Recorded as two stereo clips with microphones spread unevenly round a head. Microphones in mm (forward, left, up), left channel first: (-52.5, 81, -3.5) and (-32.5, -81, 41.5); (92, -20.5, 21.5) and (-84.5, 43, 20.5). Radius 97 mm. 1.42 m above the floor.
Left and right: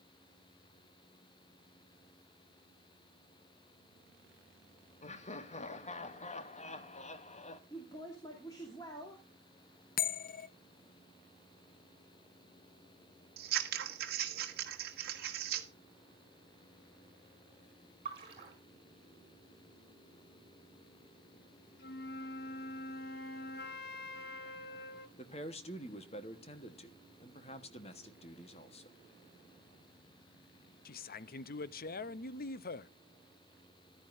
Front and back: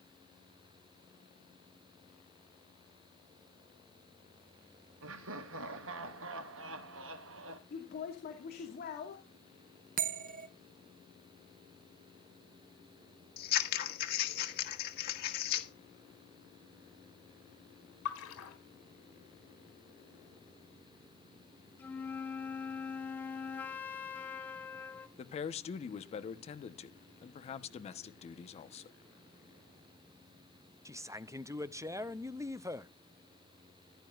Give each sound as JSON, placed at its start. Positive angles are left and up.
{"t": 5.0, "sound": "laughter", "azimuth_deg": 145, "distance_m": 0.8}
{"t": 7.7, "sound": "a woman speaking", "azimuth_deg": 20, "distance_m": 2.5}
{"t": 10.0, "sound": "a bell", "azimuth_deg": 130, "distance_m": 0.5}
{"t": 13.4, "sound": "scissors", "azimuth_deg": -60, "distance_m": 1.4}
{"t": 18.1, "sound": "a splash", "azimuth_deg": -25, "distance_m": 4.5}
{"t": 21.8, "sound": "a flute", "azimuth_deg": 60, "distance_m": 0.8}
{"t": 25.2, "sound": "a man speaking", "azimuth_deg": 40, "distance_m": 1.0}
{"t": 30.9, "sound": "a man speaking", "azimuth_deg": 85, "distance_m": 0.5}